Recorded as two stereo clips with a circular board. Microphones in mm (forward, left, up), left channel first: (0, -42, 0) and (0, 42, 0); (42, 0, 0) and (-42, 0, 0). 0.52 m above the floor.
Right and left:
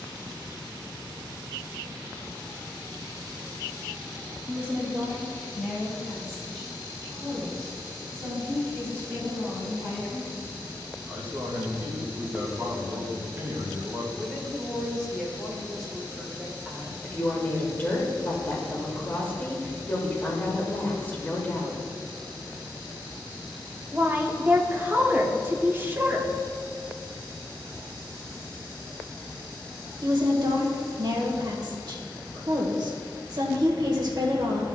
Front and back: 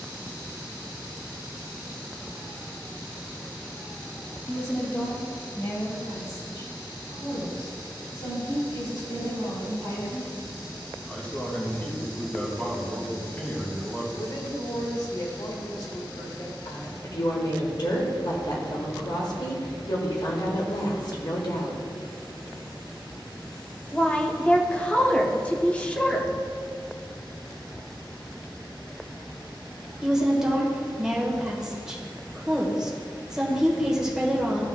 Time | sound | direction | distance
4.5 | a woman speaking | 65° left | 1.6 m
11.1 | a man speaking | 55° left | 1.4 m
14.2 | a woman speaking | 5° right | 1.7 m
17.0 | a woman speaking | 25° right | 1.4 m
23.9 | a woman speaking | 60° left | 0.7 m
30.0 | a woman speaking | 100° left | 1.5 m